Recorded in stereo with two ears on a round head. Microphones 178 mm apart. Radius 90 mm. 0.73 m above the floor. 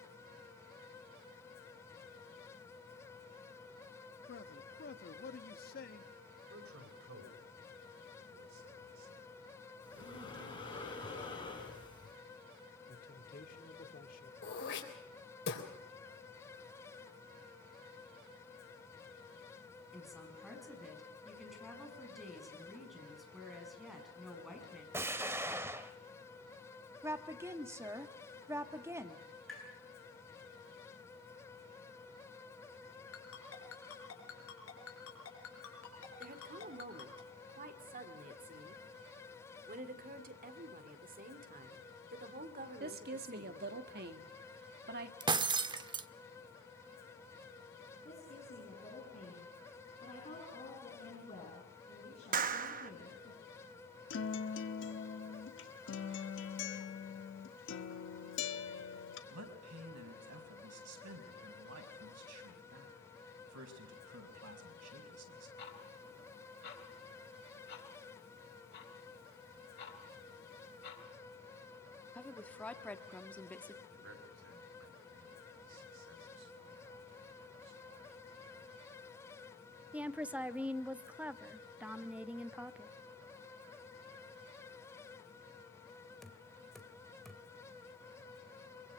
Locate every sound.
4.3 s a man speaking: 45° left (ahead or behind), 1.2 m
6.5 s a man speaking: 65° right (ahead or behind), 4 m
9.8 s breathing: 25° left (ahead or behind), 4 m
12.9 s a man speaking: 40° left (ahead or behind), 2.5 m
14.4 s throat clearing: 55° left (ahead or behind), 3.5 m
19.9 s a woman speaking: centre (ahead or behind), 5.5 m
24.9 s an explosion: 10° right (ahead or behind), 1.0 m
27.0 s a woman speaking: 15° right (ahead or behind), 1.5 m
29.5 s tapping: centre (ahead or behind), 10 m
33.1 s a ringtone: 75° left (ahead or behind), 5 m
36.2 s a woman speaking: 45° right (ahead or behind), 1.9 m
42.8 s a woman speaking: 50° right (ahead or behind), 1.5 m
45.2 s breaking glass: 20° right (ahead or behind), 0.7 m
48.0 s a woman speaking: 30° left (ahead or behind), 6 m
52.3 s a clap: 40° right (ahead or behind), 0.8 m
54.1 s a guitar: 60° left (ahead or behind), 1.2 m
59.3 s a man speaking: 80° right, 4.5 m
65.6 s ticking: 50° left (ahead or behind), 4 m
72.2 s a woman speaking: 5° left (ahead or behind), 1.4 m
73.9 s a man speaking: 70° right (ahead or behind), 4.5 m
79.9 s a woman speaking: 5° right (ahead or behind), 0.7 m
86.2 s knocking: centre (ahead or behind), 1.8 m